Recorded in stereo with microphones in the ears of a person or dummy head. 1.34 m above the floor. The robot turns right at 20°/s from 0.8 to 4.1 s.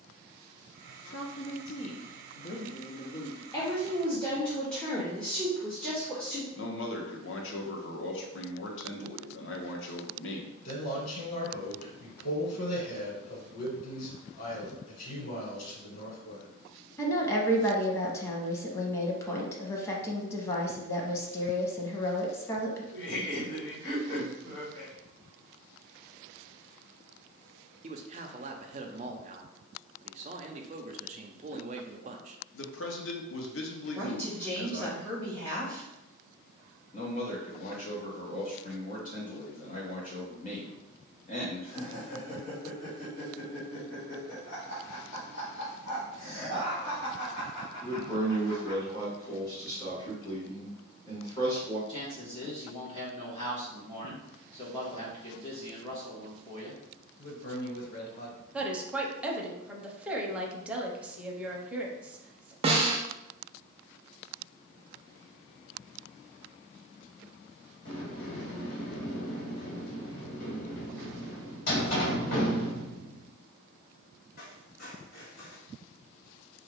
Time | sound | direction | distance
1.1 | a woman speaking | 95° left | 0.9 m
3.5 | a woman speaking | 15° left (ahead or behind) | 0.9 m
6.5 | a man speaking | 80° left | 0.9 m
10.7 | a man speaking | 50° left (ahead or behind) | 1.3 m
17.0 | a woman speaking | 20° left (ahead or behind) | 0.8 m
22.9 | laughter | 60° left (ahead or behind) | 1.7 m
27.8 | a man speaking | 35° right (ahead or behind) | 0.5 m
32.5 | a man speaking | 70° left (ahead or behind) | 0.8 m
34.0 | a woman speaking | 10° left (ahead or behind) | 1.5 m
36.9 | a man speaking | 35° left (ahead or behind) | 1.2 m
41.6 | laughter | 35° left (ahead or behind) | 1.8 m
47.8 | a man speaking | 20° left (ahead or behind) | 1.8 m
51.9 | a man speaking | 25° left (ahead or behind) | 1.4 m
57.2 | a man speaking | 60° left (ahead or behind) | 1.3 m
58.5 | a woman speaking | 5° right (ahead or behind) | 0.6 m
62.6 | a snare drum | 30° right (ahead or behind) | 0.6 m
67.8 | a sliding door | 55° left (ahead or behind) | 1.7 m
74.4 | a squeak | 60° left (ahead or behind) | 1.3 m